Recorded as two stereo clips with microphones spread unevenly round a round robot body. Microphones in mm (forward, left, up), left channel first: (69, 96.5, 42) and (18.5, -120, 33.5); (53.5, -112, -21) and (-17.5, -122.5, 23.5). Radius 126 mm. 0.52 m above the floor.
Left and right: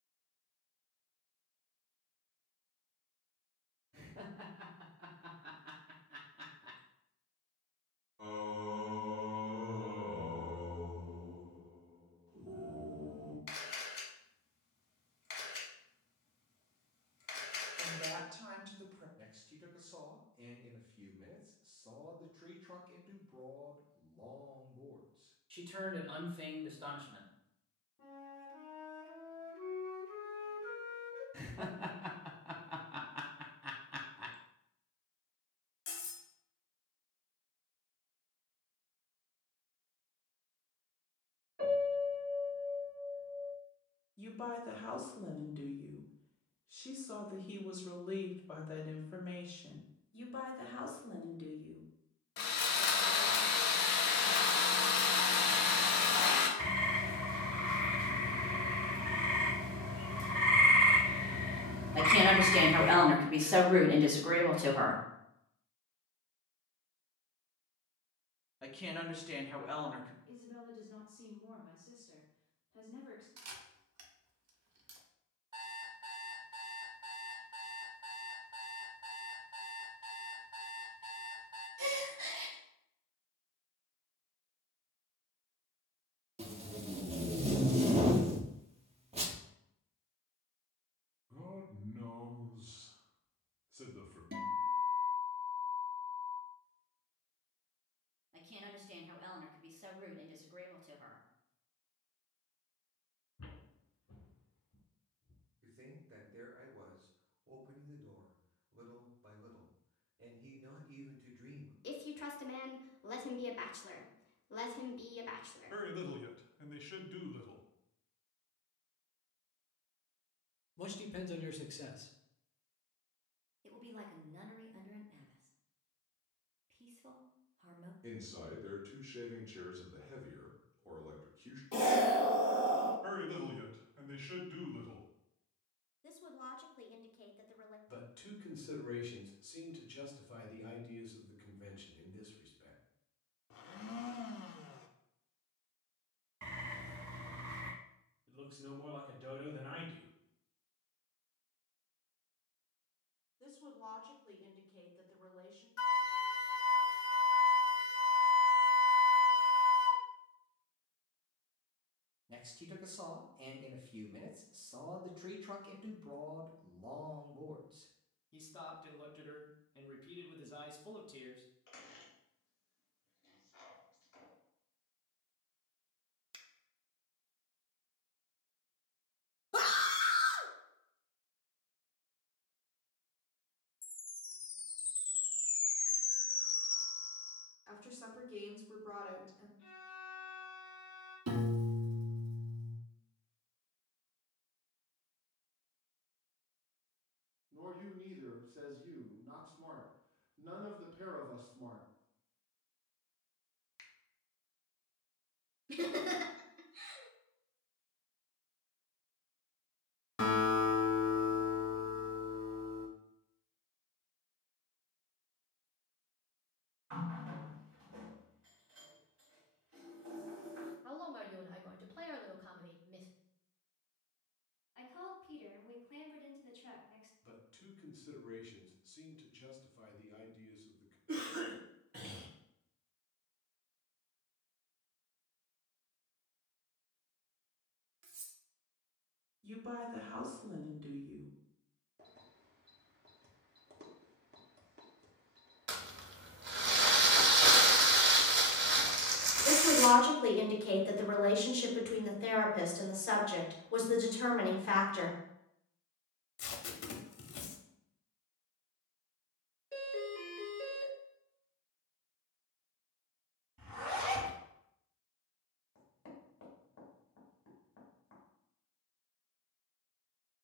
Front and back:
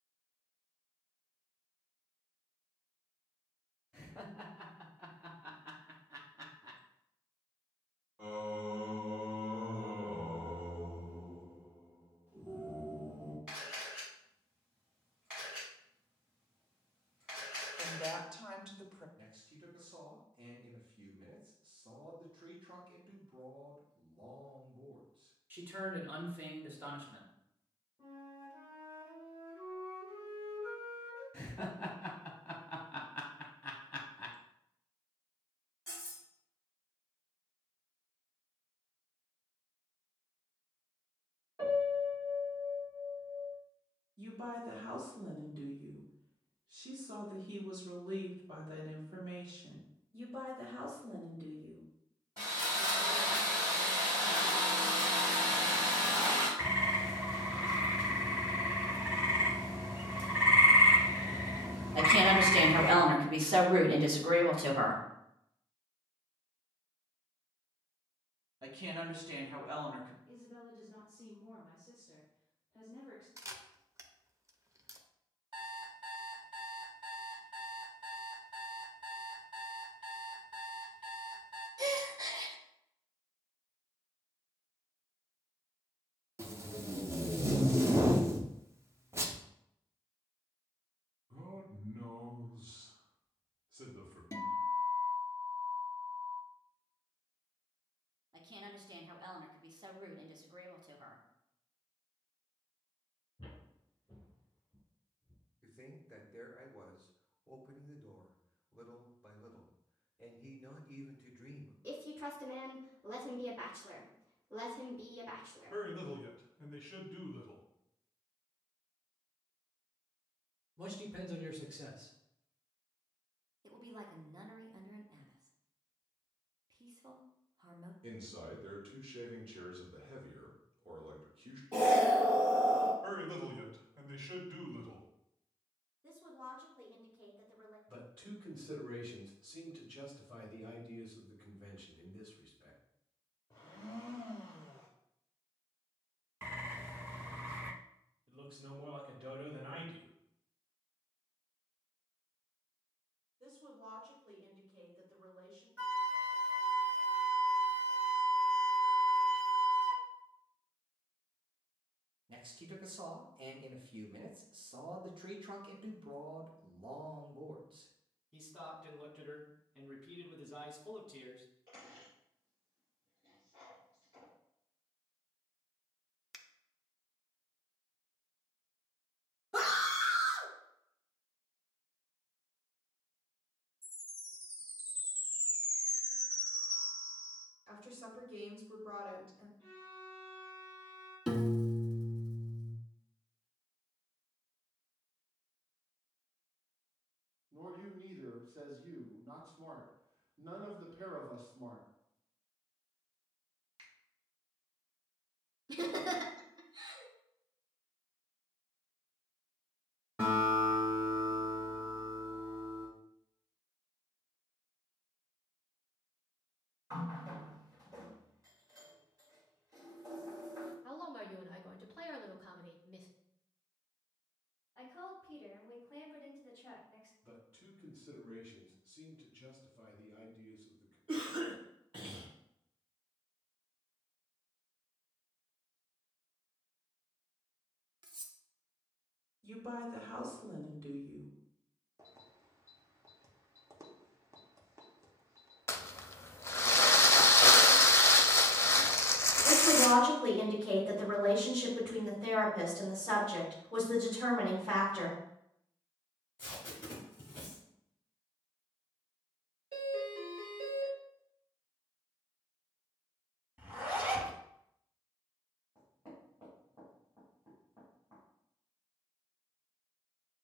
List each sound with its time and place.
3.9 s laughter: 80° right, 1.7 m; by 6.8 s 135° right, 0.7 m
8.2 s singing: 85° right, 1.3 m
13.5 s a camera shutter: 75° left, 1.5 m
17.8 s a woman speaking: 75° right, 1.6 m
19.2 s a man speaking: 155° right, 1.1 m
25.5 s a man speaking: 70° right, 1.2 m
28.0 s a flute: 95° left, 1.5 m
31.3 s laughter: 30° right, 0.9 m
35.9 s cutlery clinking: 95° left, 1.8 m
41.6 s a piano: 120° right, 1.6 m
44.2 s a woman speaking: 150° left, 1.1 m
50.1 s a woman speaking: 95° left, 1.4 m
52.4 s sawing: 130° left, 0.6 m
56.6 s a bird: 110° right, 1.5 m
61.9 s a woman speaking: straight behind, 1.1 m
68.6 s a woman speaking: straight behind, 0.9 m
70.3 s a woman speaking: 90° left, 1.1 m
73.4 s a camera shutter: 115° right, 0.7 m
75.5 s an alarm clock: 175° right, 1.2 m
81.8 s a gasp: 120° right, 0.8 m
86.4 s tape being pulled: 85° right, 0.6 m
91.3 s a man speaking: 165° right, 0.7 m
94.3 s a guitar: 50° right, 1.3 m
98.3 s a woman speaking: 130° right, 0.8 m
103.4 s footsteps: 85° left, 1.6 m; by 105.4 s 135° left, 1.7 m
105.6 s a man speaking: 85° right, 1.5 m
111.8 s a woman speaking: 90° left, 1.1 m
115.7 s a man speaking: 60° left, 0.9 m
120.8 s a man speaking: 55° left, 0.7 m
123.6 s a woman speaking: 120° right, 0.8 m
128.0 s a man speaking: 175° right, 1.1 m
131.7 s an explosion: 95° left, 2.5 m
133.0 s a man speaking: 120° right, 1.8 m
136.0 s a woman speaking: 75° left, 0.8 m
137.9 s a man speaking: 115° left, 1.8 m
143.5 s a blender: 60° left, 0.5 m
146.4 s a bird: 130° right, 0.8 m
148.3 s a man speaking: 170° right, 1.2 m
153.4 s a woman speaking: 150° left, 1.4 m
155.8 s a flute: 115° left, 0.5 m
162.3 s a man speaking: 160° right, 0.8 m
168.3 s a man speaking: 20° left, 1.2 m
171.7 s a squeak: 120° left, 1.8 m
176.3 s a finger snap: 45° right, 0.6 m
179.5 s a scream: 30° left, 0.7 m
183.8 s a chime: 115° left, 1.9 m
187.7 s a woman speaking: 155° left, 1.3 m
189.6 s a violin: 90° left, 2.5 m
191.3 s a piano: 95° right, 1.2 m
197.5 s a man speaking: 110° right, 1.6 m
203.8 s a finger snap: 145° left, 0.6 m
205.7 s laughter: 120° right, 0.8 m
210.2 s a guitar: 90° left, 1.1 m
216.9 s a running tap: 115° right, 1.4 m
220.8 s a woman speaking: 40° right, 1.0 m
224.8 s a woman speaking: 105° left, 2.5 m
227.2 s a man speaking: 90° left, 1.3 m
231.1 s a cough: 150° right, 1.4 m
238.0 s cutlery clinking: 130° right, 0.7 m
239.4 s a woman speaking: 100° right, 1.9 m
242.0 s keys jangling: 100° right, 0.9 m
245.7 s crumpling: 60° right, 0.6 m
249.4 s a woman speaking: 120° left, 1.6 m
256.4 s tape being pulled: 60° left, 0.8 m
259.7 s a doorbell: 155° left, 1.9 m
263.6 s a zipper: 115° right, 1.9 m
265.8 s knocking: 105° left, 1.8 m